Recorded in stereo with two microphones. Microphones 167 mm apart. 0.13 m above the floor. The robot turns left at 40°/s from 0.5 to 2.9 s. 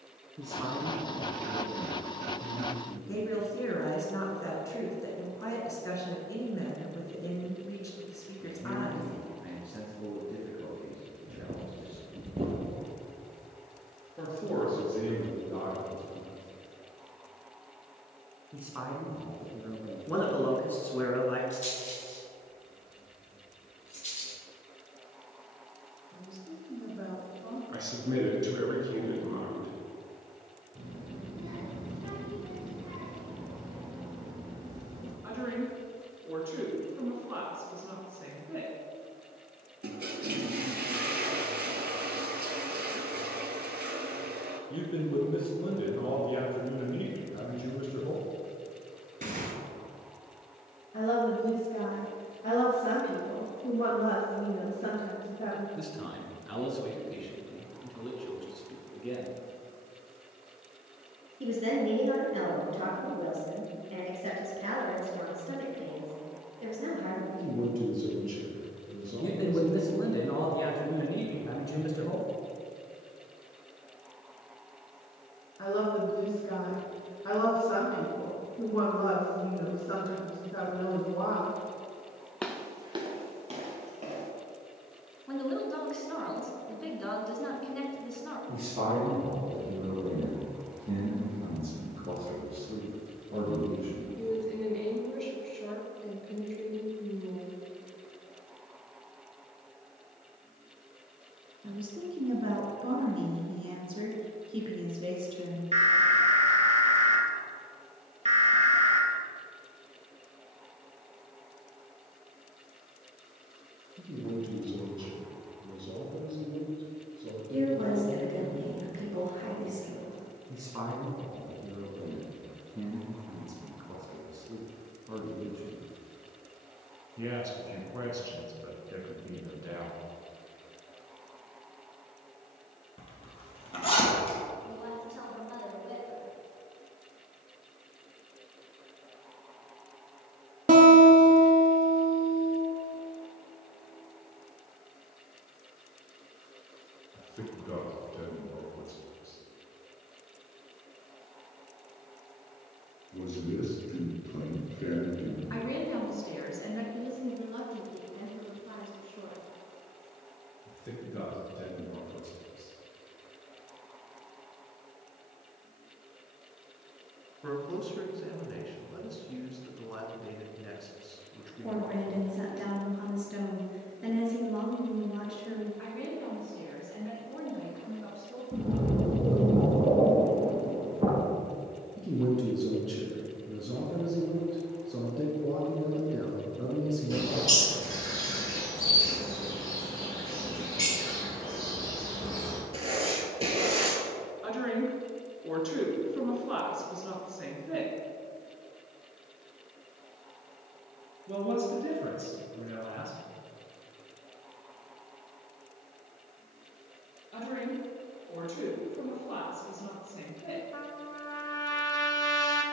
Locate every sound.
0.4 s a man speaking: 20° right (ahead or behind), 1.5 m; by 3.0 s 10° left (ahead or behind), 1.5 m
3.1 s a woman speaking: 20° left (ahead or behind), 1.3 m
8.4 s a man speaking: 5° right (ahead or behind), 1.4 m
11.1 s breathing: 30° right (ahead or behind), 0.9 m
14.2 s a man speaking: 5° left (ahead or behind), 2 m
18.5 s a man speaking: 10° right (ahead or behind), 1.1 m
20.1 s a man speaking: 10° left (ahead or behind), 1.1 m
21.5 s a rattle: 45° left (ahead or behind), 1.9 m
26.1 s a woman speaking: 5° right (ahead or behind), 1.4 m
27.7 s a man speaking: 20° right (ahead or behind), 1.6 m
30.8 s a child speaking: 25° right (ahead or behind), 1.3 m
35.2 s a woman speaking: 15° right (ahead or behind), 1.4 m
39.8 s a toilet flushing: 70° right (ahead or behind), 0.6 m
44.7 s a man speaking: 30° left (ahead or behind), 1.3 m
49.2 s tearing paper: 50° right (ahead or behind), 0.9 m
50.9 s a woman speaking: 45° left (ahead or behind), 1.7 m
55.8 s a man speaking: 5° left (ahead or behind), 1.3 m
61.4 s a woman speaking: 40° right (ahead or behind), 1.4 m
67.3 s a man speaking: 50° right (ahead or behind), 2.5 m
69.2 s a man speaking: 20° left (ahead or behind), 1.2 m
75.6 s a woman speaking: 25° left (ahead or behind), 1.3 m
82.4 s footsteps: 5° left (ahead or behind), 0.6 m; by 84.3 s 45° right (ahead or behind), 3 m
85.3 s a woman speaking: 5° left (ahead or behind), 1.2 m
88.5 s a man speaking: 35° right (ahead or behind), 2 m
94.2 s a woman speaking: centre (ahead or behind), 2.0 m
101.6 s a woman speaking: 30° right (ahead or behind), 1.3 m
105.7 s an alarm: 40° right (ahead or behind), 0.9 m
114.0 s a man speaking: 30° right (ahead or behind), 2.0 m
117.5 s a woman speaking: 45° right (ahead or behind), 1.7 m
120.5 s a man speaking: 20° right (ahead or behind), 1.1 m
127.2 s a man speaking: 20° right (ahead or behind), 1.3 m
133.0 s a zipper: 35° left (ahead or behind), 1.5 m
134.7 s a woman speaking: 10° right (ahead or behind), 1.8 m
140.7 s a guitar: 45° right (ahead or behind), 0.7 m
147.1 s a man speaking: 20° left (ahead or behind), 2.0 m
153.1 s a man speaking: 45° left (ahead or behind), 1.7 m
155.5 s a woman speaking: 20° left (ahead or behind), 1.3 m
156.9 s a woman speaking: 30° right (ahead or behind), 1.3 m
160.7 s a man speaking: 15° left (ahead or behind), 2 m
167.4 s a man speaking: centre (ahead or behind), 1.3 m
171.6 s a woman speaking: 5° right (ahead or behind), 1.9 m
175.8 s a woman speaking: 10° left (ahead or behind), 1.7 m
178.5 s a splash: 35° right (ahead or behind), 1.1 m
182.0 s a man speaking: centre (ahead or behind), 1.2 m
187.1 s a bird: 20° left (ahead or behind), 1.9 m
192.7 s writing: 35° right (ahead or behind), 1.1 m
194.4 s a woman speaking: 5° right (ahead or behind), 1.5 m
201.3 s a man speaking: 40° right (ahead or behind), 1.6 m
207.3 s a woman speaking: 40° left (ahead or behind), 1.8 m
210.7 s a trumpet: 20° left (ahead or behind), 0.6 m